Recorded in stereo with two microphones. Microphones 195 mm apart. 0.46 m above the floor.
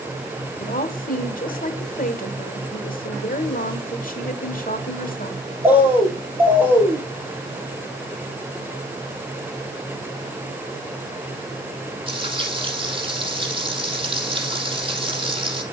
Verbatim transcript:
It all seemed just like the Fatal, and it was so very long since she had been shopping herself. Oh! Oh!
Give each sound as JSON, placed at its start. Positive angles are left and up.
{"t": 0.6, "sound": "a woman speaking", "side_deg": 45, "distance_m": 1.6}
{"t": 5.6, "sound": "a bird", "side_deg": -10, "distance_m": 3.0}
{"t": 12.1, "sound": "frying", "side_deg": -25, "distance_m": 5.0}